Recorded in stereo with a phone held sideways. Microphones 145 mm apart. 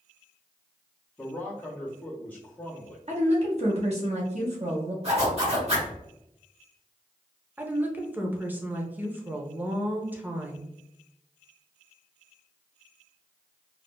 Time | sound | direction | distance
1.2 | a man speaking | 15° left (ahead or behind) | 1.2 m
3.1 | a woman speaking | 50° right (ahead or behind) | 1.2 m
5.0 | a zipper | 45° right (ahead or behind) | 1.7 m
7.6 | a woman speaking | 10° right (ahead or behind) | 0.7 m